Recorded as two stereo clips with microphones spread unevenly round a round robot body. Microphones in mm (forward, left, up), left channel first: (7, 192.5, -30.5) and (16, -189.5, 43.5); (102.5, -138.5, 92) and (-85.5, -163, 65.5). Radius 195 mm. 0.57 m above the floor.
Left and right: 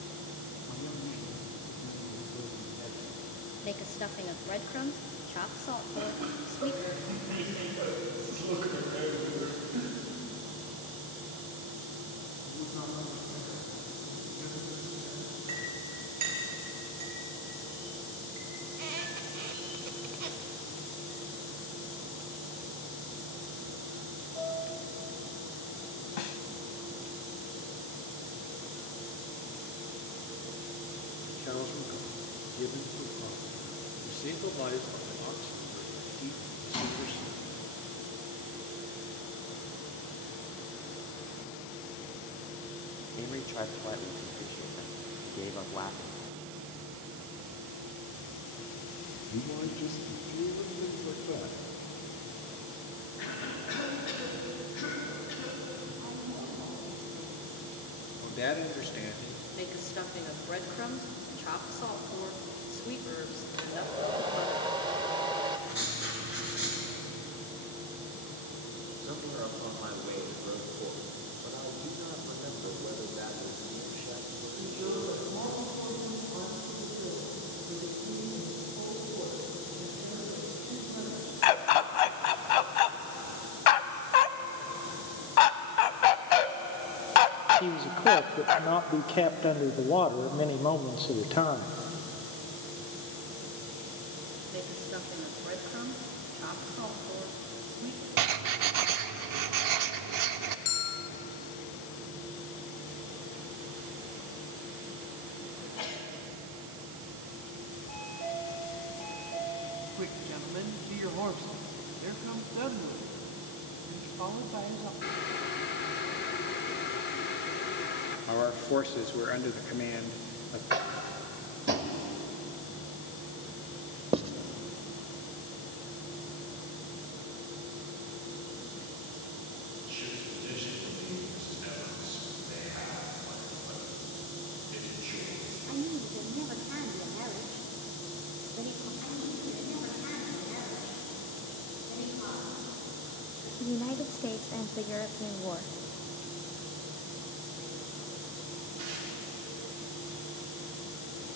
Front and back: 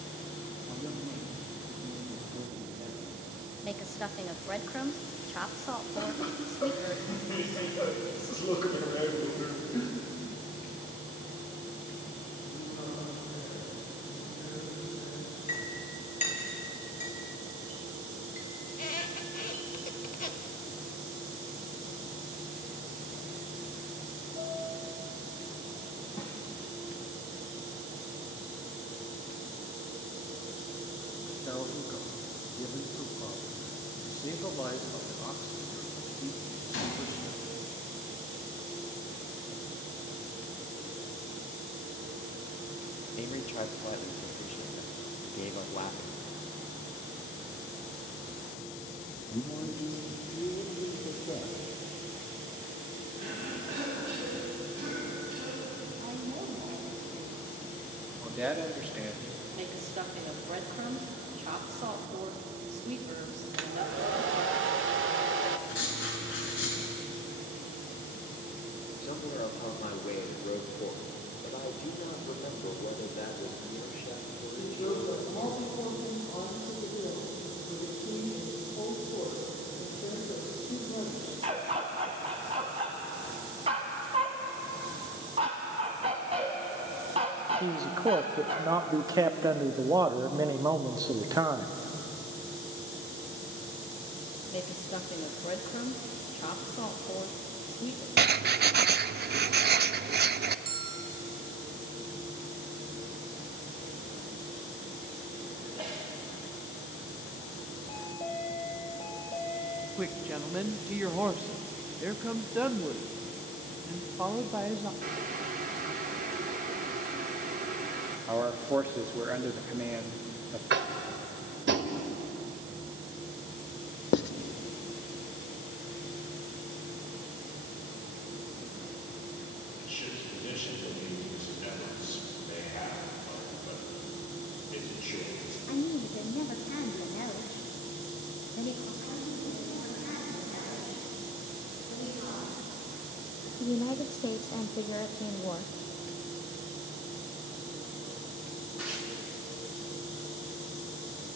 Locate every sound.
0.7 s a man speaking: 90° left, 1.9 m; by 3.3 s 170° left, 2.5 m
3.6 s a woman speaking: 110° left, 0.7 m
6.0 s laughter: 65° right, 3.5 m
12.4 s a man speaking: 50° left, 3.5 m
15.5 s a clink: 40° right, 6.5 m
18.7 s a squeak: 40° right, 1.6 m
24.4 s a piano: 120° left, 6.5 m
26.2 s a snare drum: 85° left, 1.0 m
31.3 s a man speaking: 80° left, 1.5 m
36.7 s a gunshot: 15° left, 3 m
43.2 s a man speaking: 40° left, 0.7 m
49.3 s a man speaking: 80° left, 1.5 m
53.2 s a cough: 125° left, 8 m
56.0 s a woman speaking: 125° right, 5 m
58.2 s a man speaking: 115° left, 1.1 m
59.5 s a woman speaking: 145° left, 1.6 m
63.5 s a hair dryer: 170° right, 0.8 m
65.7 s writing: 5° right, 5 m
69.0 s a man speaking: 35° right, 2.5 m
74.6 s a woman speaking: 45° right, 4 m
81.4 s a dog barking: 110° left, 0.9 m
87.6 s a man speaking: 140° left, 0.7 m
94.5 s a woman speaking: 35° right, 1.2 m
98.2 s writing: 135° right, 0.6 m
100.7 s a bell: 145° left, 0.8 m
105.6 s a sneeze: 115° left, 4.5 m
107.9 s a chime: 45° right, 5 m
110.0 s a woman speaking: 110° right, 0.8 m
115.0 s boiling: 150° left, 1.1 m
118.3 s a man speaking: 120° left, 0.8 m
120.7 s tapping: 155° right, 1.5 m
124.1 s writing: 15° right, 0.6 m
129.8 s a man speaking: 40° right, 9.5 m
135.7 s a woman speaking: 25° right, 1.3 m
139.0 s a woman speaking: 45° left, 9.5 m
143.6 s a woman speaking: 60° left, 0.6 m
148.8 s tearing paper: 90° right, 7.5 m